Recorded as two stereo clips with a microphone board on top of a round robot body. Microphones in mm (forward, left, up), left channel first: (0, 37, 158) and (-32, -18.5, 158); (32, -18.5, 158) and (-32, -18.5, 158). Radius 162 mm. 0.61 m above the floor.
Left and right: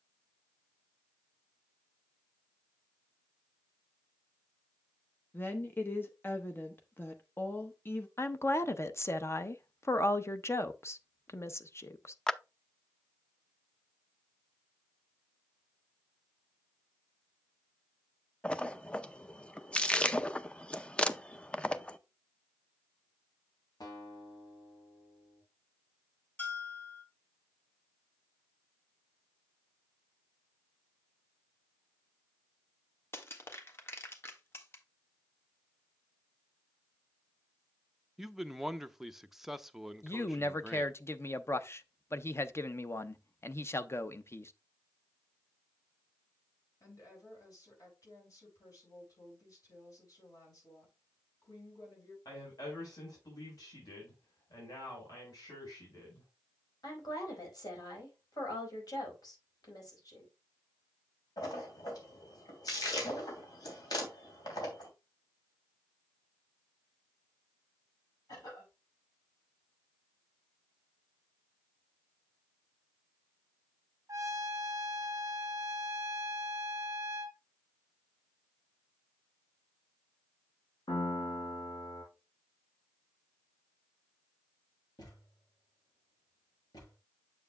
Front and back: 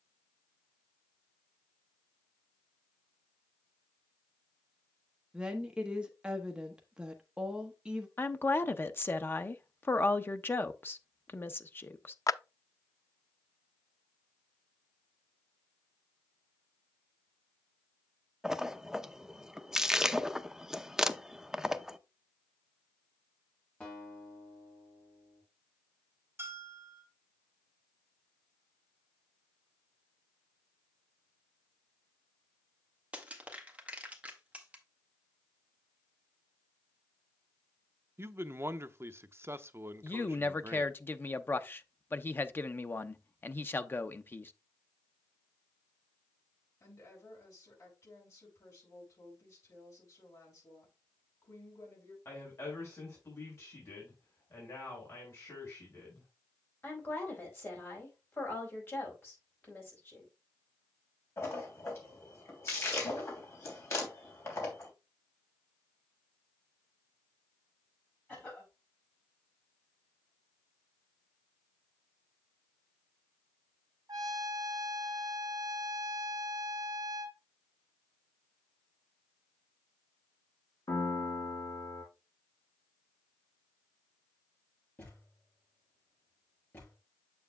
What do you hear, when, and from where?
5.3 s a woman speaking: 105° left, 1.1 m
8.2 s a woman speaking: 40° left, 0.9 m
12.3 s a clap: 15° right, 0.5 m
18.4 s a splash: 110° left, 0.8 m
23.8 s a guitar: 70° left, 3 m
26.4 s a bell: 125° left, 2.5 m
33.1 s crushing: 110° left, 1.5 m
38.2 s a man speaking: 160° left, 0.8 m
40.0 s a man speaking: 40° left, 0.8 m
46.8 s a woman speaking: 35° left, 5 m
52.2 s a woman speaking: 45° left, 4.5 m
56.8 s a woman speaking: 55° left, 4 m
61.4 s a splash: 45° left, 3 m
68.3 s a cough: 60° left, 7 m
74.1 s a trumpet: 160° right, 1.0 m
80.9 s a piano: 35° left, 3.5 m
85.0 s a thud: 55° left, 6.5 m